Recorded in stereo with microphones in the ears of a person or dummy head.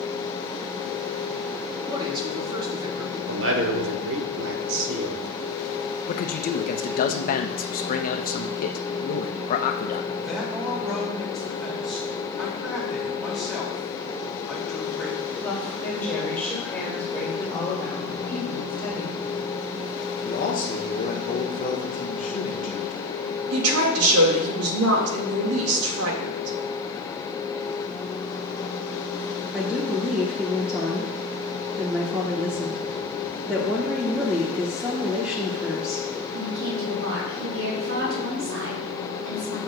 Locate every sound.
1.9 s a man speaking: 25° right (ahead or behind), 2 m
3.3 s a man speaking: 65° right (ahead or behind), 1.5 m
6.1 s a man speaking: 45° left (ahead or behind), 0.8 m
10.2 s a man speaking: centre (ahead or behind), 2.5 m
15.4 s a woman speaking: 10° left (ahead or behind), 3.5 m
20.2 s a man speaking: 40° left (ahead or behind), 1.4 m
23.5 s a woman speaking: 75° right (ahead or behind), 2.0 m
29.5 s a woman speaking: 5° right (ahead or behind), 1.1 m
36.3 s a woman speaking: 70° right (ahead or behind), 3 m